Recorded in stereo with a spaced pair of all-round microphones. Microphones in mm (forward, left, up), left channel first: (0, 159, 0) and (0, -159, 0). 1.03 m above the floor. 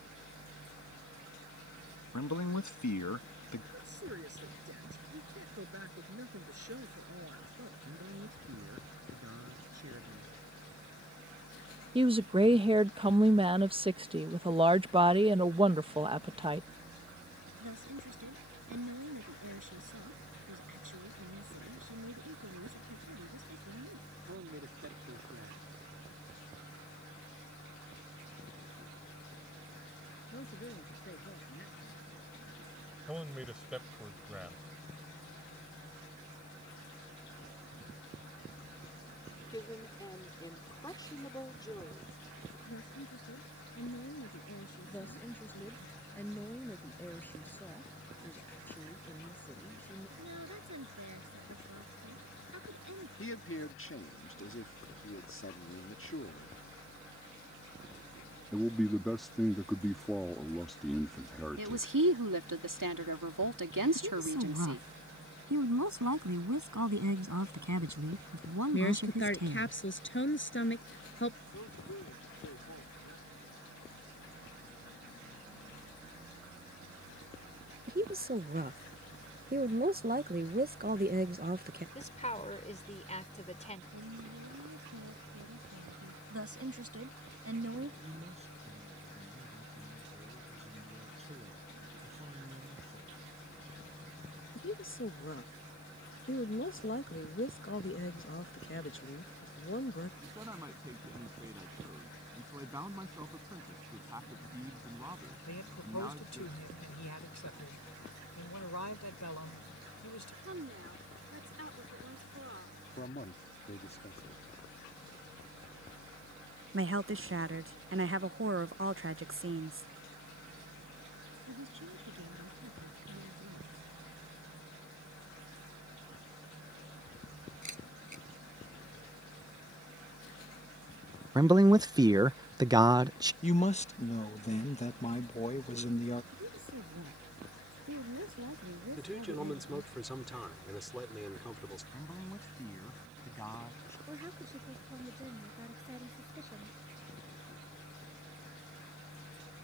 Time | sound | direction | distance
2.1 | a man speaking | 65° left (ahead or behind) | ?
3.7 | a woman speaking | 45° right (ahead or behind) | ?
7.8 | a man speaking | 50° right (ahead or behind) | ?
11.9 | a woman speaking | 15° right (ahead or behind) | ?
17.6 | a woman speaking | 80° right | ?
24.3 | a man speaking | 50° right (ahead or behind) | ?
30.3 | a man speaking | 35° left (ahead or behind) | ?
33.1 | a man speaking | 5° right (ahead or behind) | ?
39.4 | a woman speaking | 10° left (ahead or behind) | ?
42.7 | a woman speaking | 50° left (ahead or behind) | ?
44.9 | a woman speaking | 5° left (ahead or behind) | ?
50.2 | a woman speaking | 60° right (ahead or behind) | ?
53.2 | a man speaking | 40° left (ahead or behind) | ?
58.5 | a man speaking | centre (ahead or behind) | ?
61.6 | a woman speaking | 80° right | ?
64.0 | a woman speaking | 60° right (ahead or behind) | ?
68.7 | a woman speaking | 35° left (ahead or behind) | ?
71.5 | a man speaking | 65° left (ahead or behind) | ?
77.9 | a woman speaking | 30° right (ahead or behind) | ?
82.0 | a woman speaking | 20° left (ahead or behind) | ?
83.9 | a woman speaking | 70° right (ahead or behind) | ?
86.3 | a woman speaking | 45° right (ahead or behind) | ?
88.0 | a man speaking | 20° right (ahead or behind) | ?
94.5 | a woman speaking | 40° left (ahead or behind) | ?
100.2 | a man speaking | 10° right (ahead or behind) | ?
105.5 | a man speaking | 60° left (ahead or behind) | ?
110.5 | a woman speaking | 45° right (ahead or behind) | ?
113.0 | a man speaking | 30° left (ahead or behind) | ?
116.7 | a woman speaking | 40° right (ahead or behind) | ?
121.5 | a woman speaking | 75° right (ahead or behind) | ?
127.6 | a camera shutter | 65° right (ahead or behind) | ?
131.3 | a man speaking | 10° right (ahead or behind) | ?
133.4 | a man speaking | 20° left (ahead or behind) | ?
136.3 | a woman speaking | 60° right (ahead or behind) | ?
138.9 | a man speaking | centre (ahead or behind) | ?
141.9 | a man speaking | 10° left (ahead or behind) | ?
144.1 | a woman speaking | 10° right (ahead or behind) | ?